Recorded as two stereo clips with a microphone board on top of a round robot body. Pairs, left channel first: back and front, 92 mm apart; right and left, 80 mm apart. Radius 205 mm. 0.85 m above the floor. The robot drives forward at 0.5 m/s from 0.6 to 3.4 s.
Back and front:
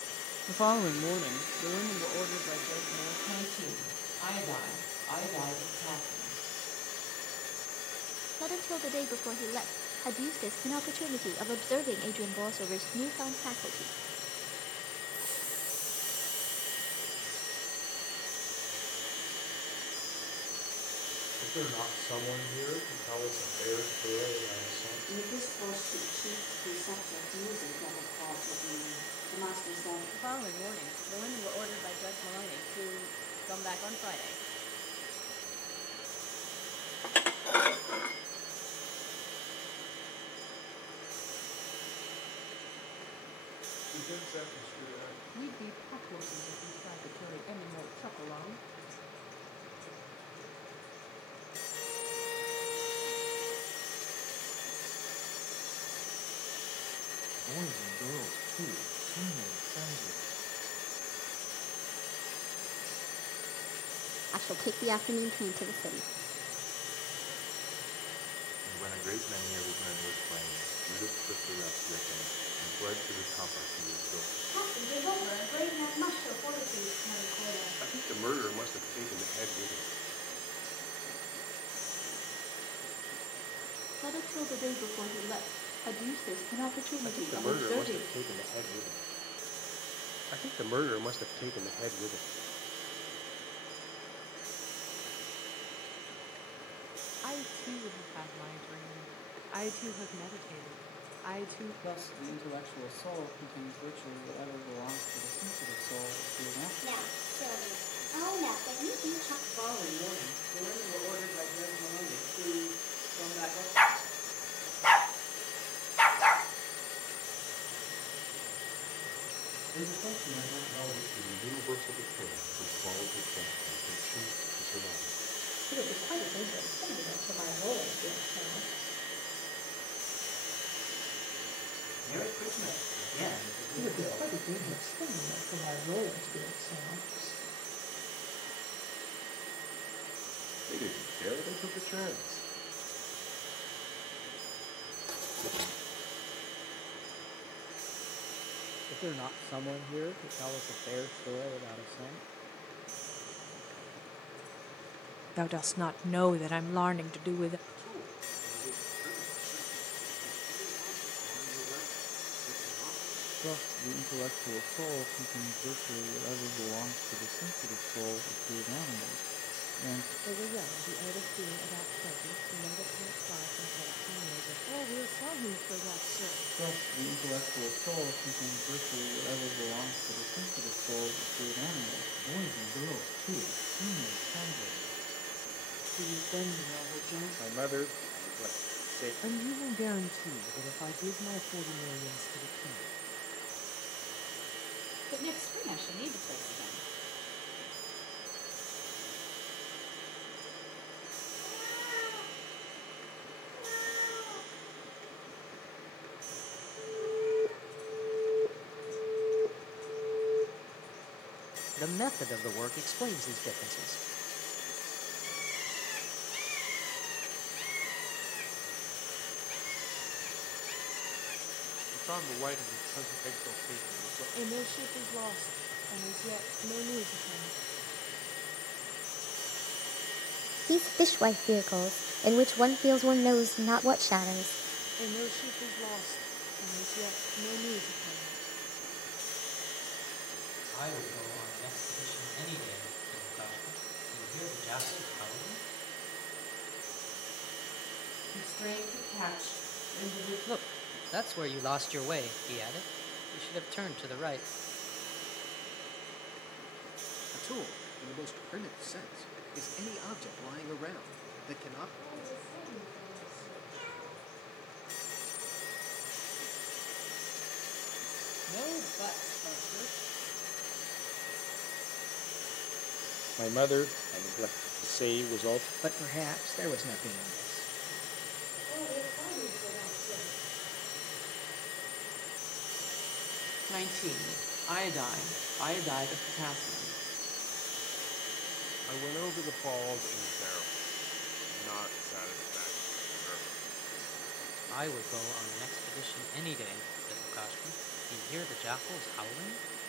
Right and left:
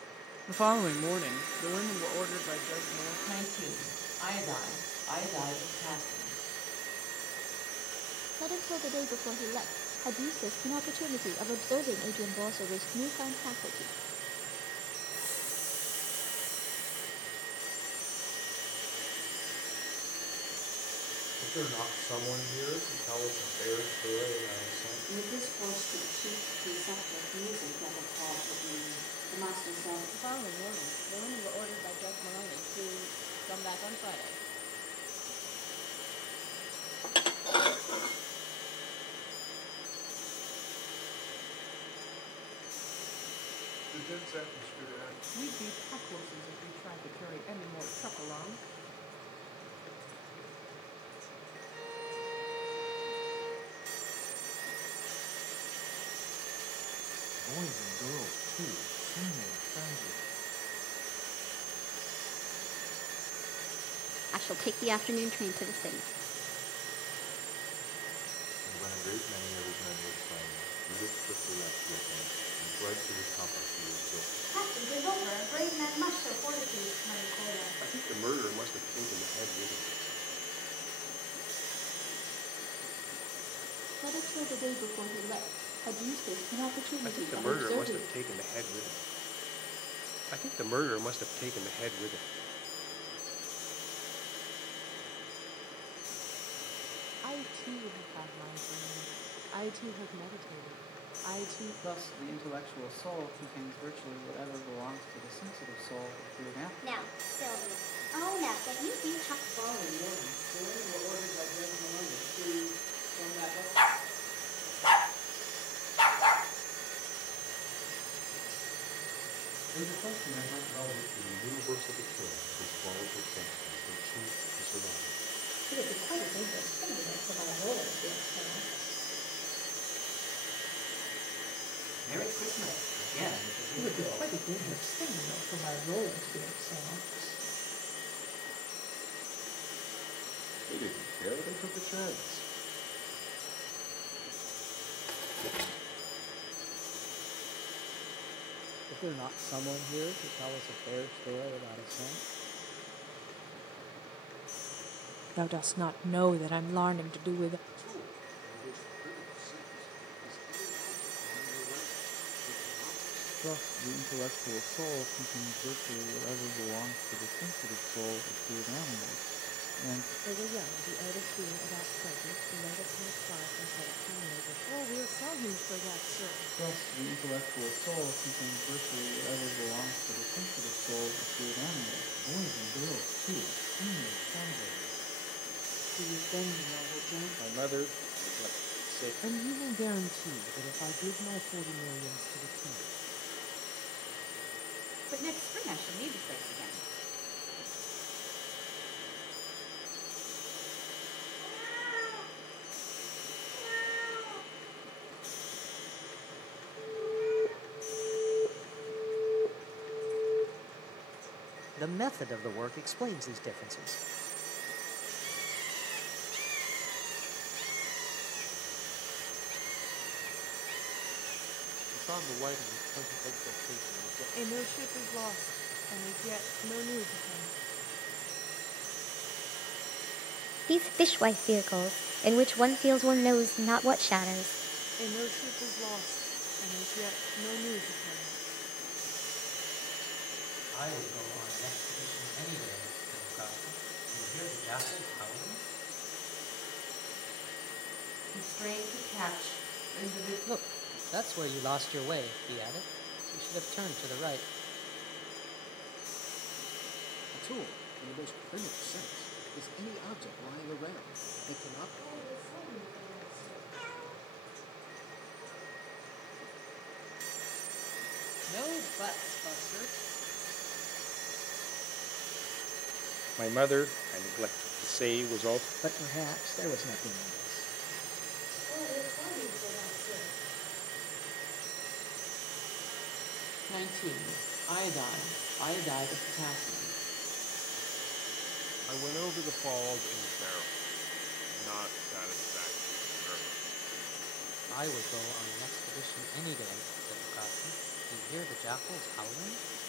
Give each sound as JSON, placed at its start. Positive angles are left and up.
{"t": 0.5, "sound": "a woman speaking", "azimuth_deg": 160, "distance_m": 0.6}
{"t": 3.3, "sound": "a woman speaking", "azimuth_deg": 180, "distance_m": 9.0}
{"t": 8.4, "sound": "a woman speaking", "azimuth_deg": 95, "distance_m": 0.9}
{"t": 15.1, "sound": "a hiss", "azimuth_deg": 30, "distance_m": 2.5}
{"t": 21.4, "sound": "a man speaking", "azimuth_deg": -140, "distance_m": 6.0}
{"t": 25.1, "sound": "a woman speaking", "azimuth_deg": 135, "distance_m": 4.0}
{"t": 30.1, "sound": "a woman speaking", "azimuth_deg": -100, "distance_m": 2.0}
{"t": 37.0, "sound": "dishes clattering", "azimuth_deg": -105, "distance_m": 1.2}
{"t": 43.9, "sound": "a man speaking", "azimuth_deg": -175, "distance_m": 4.0}
{"t": 45.3, "sound": "a woman speaking", "azimuth_deg": -150, "distance_m": 2.5}
{"t": 51.7, "sound": "a violin", "azimuth_deg": 165, "distance_m": 5.5}
{"t": 57.4, "sound": "a man speaking", "azimuth_deg": 40, "distance_m": 1.7}
{"t": 64.3, "sound": "a woman speaking", "azimuth_deg": 15, "distance_m": 0.9}
{"t": 68.6, "sound": "a man speaking", "azimuth_deg": -65, "distance_m": 2.5}
{"t": 74.5, "sound": "a woman speaking", "azimuth_deg": -160, "distance_m": 8.5}
{"t": 77.8, "sound": "a man speaking", "azimuth_deg": 100, "distance_m": 2.5}
{"t": 84.0, "sound": "a woman speaking", "azimuth_deg": 105, "distance_m": 3.5}
{"t": 87.0, "sound": "a man speaking", "azimuth_deg": 0, "distance_m": 1.6}
{"t": 90.3, "sound": "a man speaking", "azimuth_deg": 15, "distance_m": 1.0}
{"t": 97.2, "sound": "a woman speaking", "azimuth_deg": 75, "distance_m": 1.1}
{"t": 101.8, "sound": "a man speaking", "azimuth_deg": -165, "distance_m": 2.5}
{"t": 106.8, "sound": "a woman speaking", "azimuth_deg": 0, "distance_m": 5.0}
{"t": 109.5, "sound": "a woman speaking", "azimuth_deg": 105, "distance_m": 5.5}
{"t": 113.8, "sound": "a dog barking", "azimuth_deg": -105, "distance_m": 2.5}
{"t": 119.7, "sound": "a man speaking", "azimuth_deg": -160, "distance_m": 8.5}
{"t": 121.2, "sound": "a man speaking", "azimuth_deg": 75, "distance_m": 3.5}
{"t": 125.7, "sound": "a woman speaking", "azimuth_deg": -115, "distance_m": 4.0}
{"t": 132.0, "sound": "a man speaking", "azimuth_deg": -175, "distance_m": 8.5}
{"t": 133.8, "sound": "a woman speaking", "azimuth_deg": -20, "distance_m": 2.5}
{"t": 140.7, "sound": "a man speaking", "azimuth_deg": -60, "distance_m": 3.0}
{"t": 145.1, "sound": "writing", "azimuth_deg": -15, "distance_m": 5.5}
{"t": 148.9, "sound": "a man speaking", "azimuth_deg": 70, "distance_m": 0.6}
{"t": 155.4, "sound": "a woman speaking", "azimuth_deg": 95, "distance_m": 0.7}
{"t": 157.7, "sound": "a man speaking", "azimuth_deg": 75, "distance_m": 4.5}
{"t": 163.4, "sound": "a man speaking", "azimuth_deg": -130, "distance_m": 0.7}
{"t": 170.2, "sound": "a woman speaking", "azimuth_deg": 140, "distance_m": 1.3}
{"t": 174.7, "sound": "a woman speaking", "azimuth_deg": -135, "distance_m": 1.3}
{"t": 176.6, "sound": "a man speaking", "azimuth_deg": -50, "distance_m": 2.5}
{"t": 182.2, "sound": "a man speaking", "azimuth_deg": -90, "distance_m": 2.5}
{"t": 186.0, "sound": "a woman speaking", "azimuth_deg": -50, "distance_m": 3.0}
{"t": 187.4, "sound": "a man speaking", "azimuth_deg": 70, "distance_m": 1.3}
{"t": 189.2, "sound": "a woman speaking", "azimuth_deg": -120, "distance_m": 0.7}
{"t": 195.1, "sound": "a woman speaking", "azimuth_deg": 20, "distance_m": 4.0}
{"t": 201.4, "sound": "a cat meowing", "azimuth_deg": 180, "distance_m": 9.0}
{"t": 206.8, "sound": "an alarm", "azimuth_deg": -35, "distance_m": 2.5}
{"t": 211.8, "sound": "a man speaking", "azimuth_deg": 130, "distance_m": 0.9}
{"t": 215.2, "sound": "a bird", "azimuth_deg": 85, "distance_m": 0.7}
{"t": 221.9, "sound": "a man speaking", "azimuth_deg": 100, "distance_m": 1.2}
{"t": 224.3, "sound": "a woman speaking", "azimuth_deg": -25, "distance_m": 1.5}
{"t": 230.7, "sound": "a woman speaking", "azimuth_deg": 20, "distance_m": 0.6}
{"t": 235.0, "sound": "a woman speaking", "azimuth_deg": -145, "distance_m": 1.4}
{"t": 240.7, "sound": "a man speaking", "azimuth_deg": -145, "distance_m": 5.5}
{"t": 244.8, "sound": "a clink", "azimuth_deg": 170, "distance_m": 8.0}
{"t": 248.3, "sound": "a woman speaking", "azimuth_deg": -165, "distance_m": 10.0}
{"t": 250.5, "sound": "a man speaking", "azimuth_deg": 85, "distance_m": 1.1}
{"t": 257.3, "sound": "a man speaking", "azimuth_deg": -95, "distance_m": 1.2}
{"t": 262.0, "sound": "a woman speaking", "azimuth_deg": -160, "distance_m": 9.0}
{"t": 263.7, "sound": "a cat meowing", "azimuth_deg": 0, "distance_m": 4.0}
{"t": 268.5, "sound": "a woman speaking", "azimuth_deg": -175, "distance_m": 2.0}
{"t": 273.4, "sound": "a man speaking", "azimuth_deg": 170, "distance_m": 0.7}
{"t": 275.8, "sound": "a man speaking", "azimuth_deg": -80, "distance_m": 1.3}
{"t": 278.7, "sound": "a woman speaking", "azimuth_deg": 140, "distance_m": 8.0}
{"t": 283.7, "sound": "a woman speaking", "azimuth_deg": -90, "distance_m": 2.0}
{"t": 288.9, "sound": "a man speaking", "azimuth_deg": 145, "distance_m": 1.0}
{"t": 294.7, "sound": "a man speaking", "azimuth_deg": -80, "distance_m": 1.1}